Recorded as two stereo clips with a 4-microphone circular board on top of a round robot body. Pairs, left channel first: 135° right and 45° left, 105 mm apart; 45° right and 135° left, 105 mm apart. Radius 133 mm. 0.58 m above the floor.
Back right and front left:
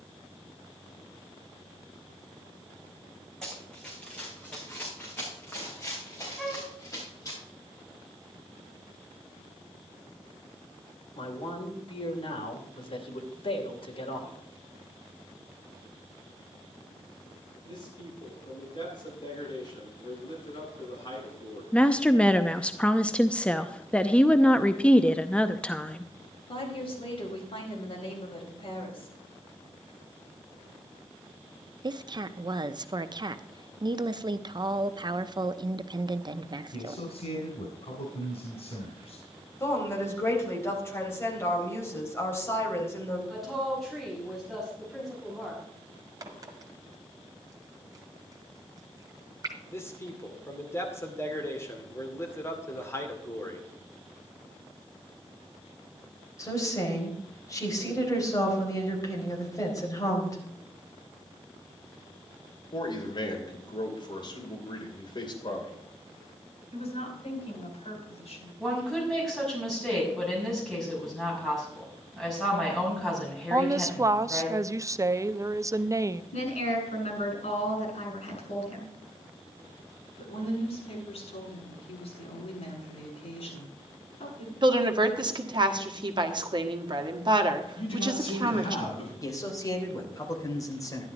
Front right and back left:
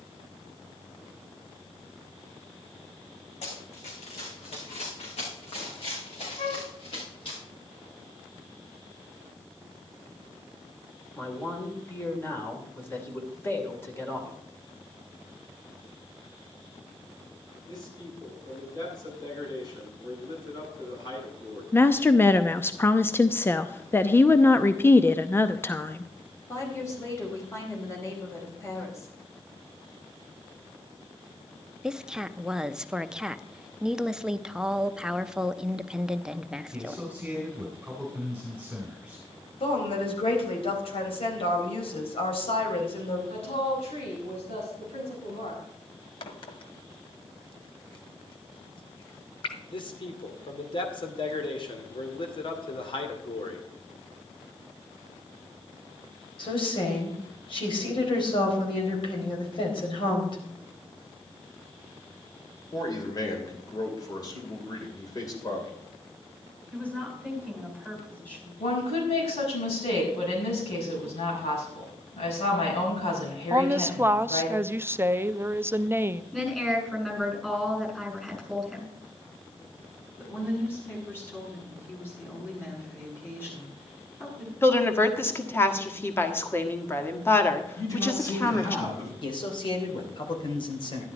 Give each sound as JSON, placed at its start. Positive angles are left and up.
{"t": 3.4, "sound": "running footsteps", "azimuth_deg": -50, "distance_m": 3.5}
{"t": 6.4, "sound": "a flute", "azimuth_deg": -50, "distance_m": 1.5}
{"t": 11.2, "sound": "a man speaking", "azimuth_deg": -110, "distance_m": 3.0}
{"t": 17.7, "sound": "a man speaking", "azimuth_deg": -90, "distance_m": 8.0}
{"t": 21.7, "sound": "a woman speaking", "azimuth_deg": -70, "distance_m": 0.8}
{"t": 26.5, "sound": "a woman speaking", "azimuth_deg": -105, "distance_m": 4.5}
{"t": 31.8, "sound": "a woman speaking", "azimuth_deg": 55, "distance_m": 0.8}
{"t": 36.7, "sound": "a man speaking", "azimuth_deg": -145, "distance_m": 2.5}
{"t": 39.6, "sound": "a woman speaking", "azimuth_deg": -70, "distance_m": 3.5}
{"t": 43.3, "sound": "a woman speaking", "azimuth_deg": -40, "distance_m": 5.5}
{"t": 46.2, "sound": "a crack", "azimuth_deg": -10, "distance_m": 1.3}
{"t": 49.7, "sound": "a man speaking", "azimuth_deg": -70, "distance_m": 2.5}
{"t": 56.4, "sound": "a woman speaking", "azimuth_deg": -80, "distance_m": 4.5}
{"t": 62.7, "sound": "a man speaking", "azimuth_deg": -95, "distance_m": 2.5}
{"t": 66.7, "sound": "a woman speaking", "azimuth_deg": -120, "distance_m": 5.5}
{"t": 68.6, "sound": "a woman speaking", "azimuth_deg": -45, "distance_m": 6.5}
{"t": 73.5, "sound": "a woman speaking", "azimuth_deg": 80, "distance_m": 0.7}
{"t": 76.3, "sound": "a woman speaking", "azimuth_deg": -130, "distance_m": 6.5}
{"t": 80.2, "sound": "a woman speaking", "azimuth_deg": -115, "distance_m": 7.5}
{"t": 84.6, "sound": "a woman speaking", "azimuth_deg": 15, "distance_m": 1.6}
{"t": 87.8, "sound": "a man speaking", "azimuth_deg": -100, "distance_m": 8.0}
{"t": 89.2, "sound": "a man speaking", "azimuth_deg": -80, "distance_m": 3.0}